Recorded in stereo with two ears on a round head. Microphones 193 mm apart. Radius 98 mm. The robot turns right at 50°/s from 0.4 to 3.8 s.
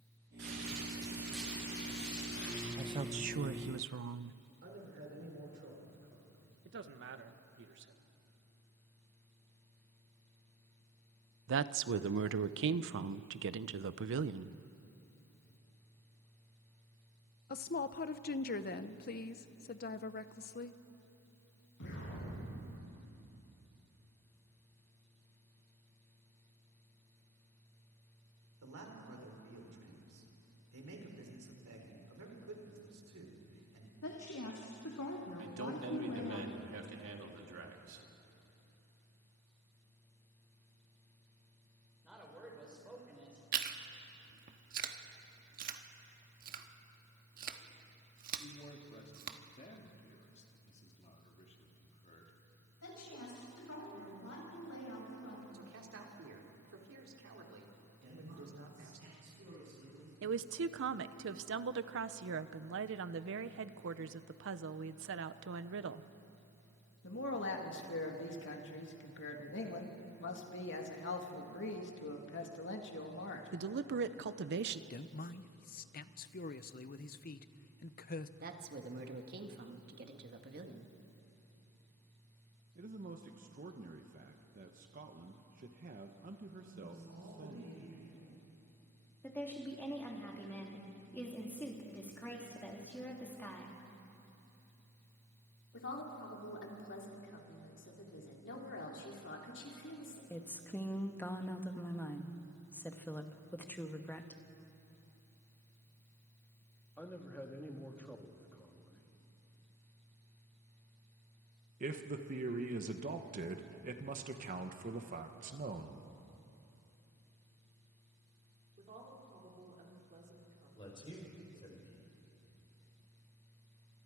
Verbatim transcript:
I felt sure he was wrong. I never had any more trouble. It doesn't matter, Peter said. That's where the murderer came from to get into the pavilion. A small pot of ginger, then, please, said Diva recklessly. The latter are the real dreamers. They make a business of begging, a very good business, too. And then she asks the gardener. I don't envy the men who have to handle the drags. Not a word was spoken in. More pleasant than yours, Missus Margaret heard. Then she asks the gardener why he lay out the money to cast out fear, for fear is cowardly. Does not ask It was too comic to have stumbled across Europe and lighted on the very headquarters of the puzzle we had set out to unriddle. The moral atmosphere of these countries, compared with England, must be as a healthful breeze to a pestilential Mart. The deliberate cultivation. Don't mind. He stamps furiously with his feet and cursed. That's where the murderer came from to get into the pavilion. It is a most extraordinary fact that Scotland should have unto herself sons. That there should be any unhappy man is in sooth a disgrace to that pure of the sky. With all the probable unpleasant accompaniments of the visit, nowhere else she thought could she feel safe. It's clean gone out of my mind, said Philip with true regret. I never had any more trouble with Conway. If the theory is adopted, it must account for the facts known. With all the probable unpleasant Let's hear.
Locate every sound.
0.4 s crumpling: 50° right, 9.5 m; by 2.7 s 65° left, 9.5 m
2.8 s a woman speaking: 165° right, 0.7 m; by 4.4 s 115° right, 0.7 m
4.6 s a man speaking: 50° right (ahead or behind), 4 m
6.7 s a man speaking: 60° right (ahead or behind), 1.2 m
11.5 s a woman speaking: 65° right (ahead or behind), 0.6 m
17.5 s a woman speaking: 45° left (ahead or behind), 0.8 m
21.8 s an explosion: 65° left (ahead or behind), 10 m
28.6 s a man speaking: 70° right (ahead or behind), 4 m
34.0 s a woman speaking: 80° left, 2 m
35.4 s a man speaking: 60° right (ahead or behind), 2.5 m
42.0 s a man speaking: 5° right (ahead or behind), 5.5 m
43.5 s chewing: 40° right (ahead or behind), 1.0 m
48.4 s a man speaking: 30° left (ahead or behind), 2.5 m
52.8 s a woman speaking: 85° left, 7.5 m
55.5 s a man speaking: 70° right (ahead or behind), 3 m
58.0 s a man speaking: 65° right (ahead or behind), 8.5 m
60.2 s a woman speaking: 60° right (ahead or behind), 0.7 m
67.0 s a man speaking: 65° left (ahead or behind), 2.5 m
73.5 s a man speaking: 55° right (ahead or behind), 0.7 m
74.9 s a man speaking: 45° left (ahead or behind), 0.7 m
78.4 s a woman speaking: 45° right (ahead or behind), 1.6 m
82.8 s a man speaking: 40° right (ahead or behind), 1.0 m
86.6 s a woman speaking: 70° right (ahead or behind), 5.5 m
89.2 s a woman speaking: 10° left (ahead or behind), 3 m
95.7 s a woman speaking: 65° left (ahead or behind), 3.5 m
100.3 s a woman speaking: 10° left (ahead or behind), 1.4 m
107.0 s a man speaking: 10° left (ahead or behind), 1.8 m
111.8 s a man speaking: 35° right (ahead or behind), 1.1 m
118.8 s a woman speaking: 35° right (ahead or behind), 3.5 m
120.8 s a man speaking: 25° left (ahead or behind), 4 m